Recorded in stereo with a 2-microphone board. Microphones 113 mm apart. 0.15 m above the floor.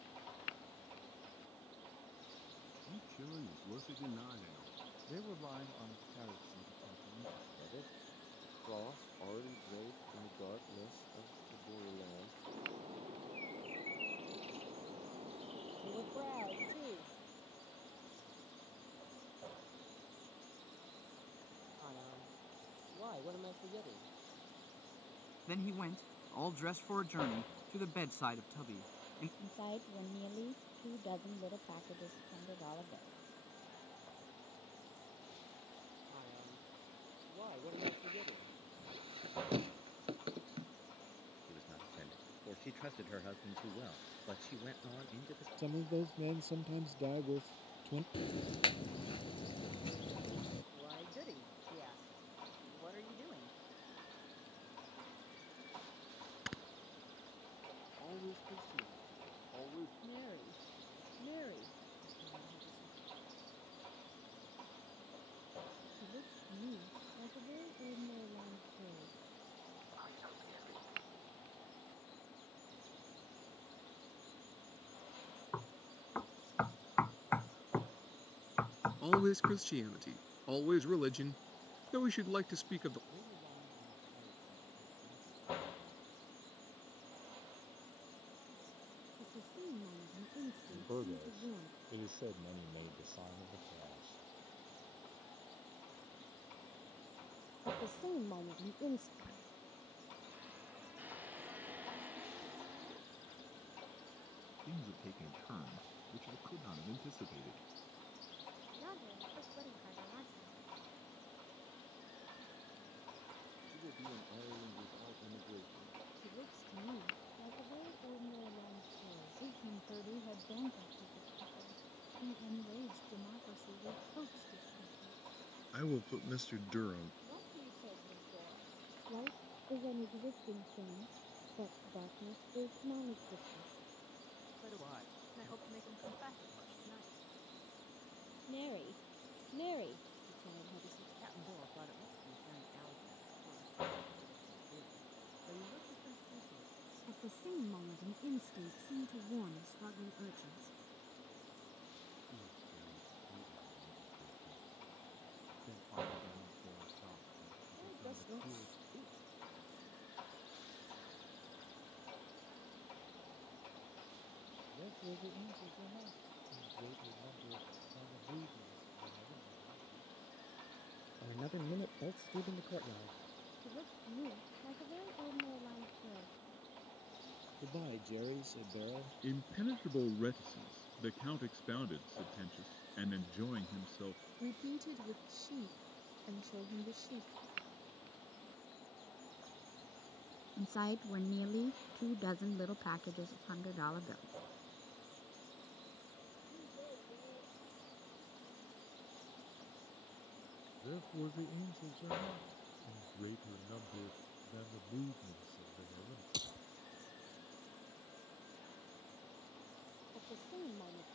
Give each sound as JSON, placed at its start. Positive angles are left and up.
{"t": 2.9, "sound": "a man speaking", "side_deg": -25}
{"t": 5.1, "sound": "a man speaking", "side_deg": -10}
{"t": 7.6, "sound": "a man speaking", "side_deg": 55}
{"t": 12.5, "sound": "a bird", "side_deg": -60}
{"t": 15.8, "sound": "a woman speaking", "side_deg": -25}
{"t": 21.8, "sound": "a man speaking", "side_deg": -45}
{"t": 25.5, "sound": "a man speaking", "side_deg": 20}
{"t": 29.4, "sound": "a woman speaking", "side_deg": 45}
{"t": 36.1, "sound": "a man speaking", "side_deg": -80}
{"t": 37.7, "sound": "a squeak", "side_deg": -60}
{"t": 41.5, "sound": "a man speaking", "side_deg": 10}
{"t": 45.6, "sound": "a man speaking", "side_deg": -60}
{"t": 48.1, "sound": "ticking", "side_deg": 55}
{"t": 50.7, "sound": "a man speaking", "side_deg": -5}
{"t": 56.5, "sound": "snoring", "side_deg": 0}
{"t": 58.0, "sound": "a man speaking", "side_deg": 25}
{"t": 60.0, "sound": "a woman speaking", "side_deg": 40}
{"t": 65.9, "sound": "a woman speaking", "side_deg": -80}
{"t": 70.0, "sound": "whispering", "side_deg": -35}
{"t": 75.5, "sound": "knocking", "side_deg": 15}
{"t": 79.0, "sound": "a man speaking", "side_deg": 0}
{"t": 83.1, "sound": "a man speaking", "side_deg": -80}
{"t": 89.2, "sound": "a woman speaking", "side_deg": -35}
{"t": 90.7, "sound": "a man speaking", "side_deg": -45}
{"t": 97.7, "sound": "a woman speaking", "side_deg": 35}
{"t": 99.2, "sound": "a squeak", "side_deg": -15}
{"t": 104.7, "sound": "a man speaking", "side_deg": -10}
{"t": 108.7, "sound": "a woman speaking", "side_deg": -20}
{"t": 113.7, "sound": "a man speaking", "side_deg": -65}
{"t": 116.2, "sound": "a woman speaking", "side_deg": 75}
{"t": 119.4, "sound": "a woman speaking", "side_deg": 25}
{"t": 125.7, "sound": "a man speaking", "side_deg": 5}
{"t": 127.2, "sound": "a woman speaking", "side_deg": -50}
{"t": 129.1, "sound": "a woman speaking", "side_deg": -60}
{"t": 134.6, "sound": "a woman speaking", "side_deg": 0}
{"t": 138.5, "sound": "a woman speaking", "side_deg": 55}
{"t": 141.2, "sound": "a woman speaking", "side_deg": -20}
{"t": 147.1, "sound": "a woman speaking", "side_deg": -25}
{"t": 152.3, "sound": "a man speaking", "side_deg": -25}
{"t": 157.8, "sound": "a woman speaking", "side_deg": -55}
{"t": 164.7, "sound": "a man speaking", "side_deg": -50}
{"t": 171.2, "sound": "a man speaking", "side_deg": 45}
{"t": 173.6, "sound": "a woman speaking", "side_deg": 10}
{"t": 177.6, "sound": "a man speaking", "side_deg": -60}
{"t": 179.2, "sound": "a man speaking", "side_deg": 10}
{"t": 184.4, "sound": "a woman speaking", "side_deg": -35}
{"t": 190.6, "sound": "a woman speaking", "side_deg": 35}
{"t": 196.5, "sound": "a child speaking", "side_deg": 45}
{"t": 200.8, "sound": "a man speaking", "side_deg": 50}
{"t": 206.3, "sound": "a splash", "side_deg": -40}
{"t": 210.1, "sound": "a woman speaking", "side_deg": 35}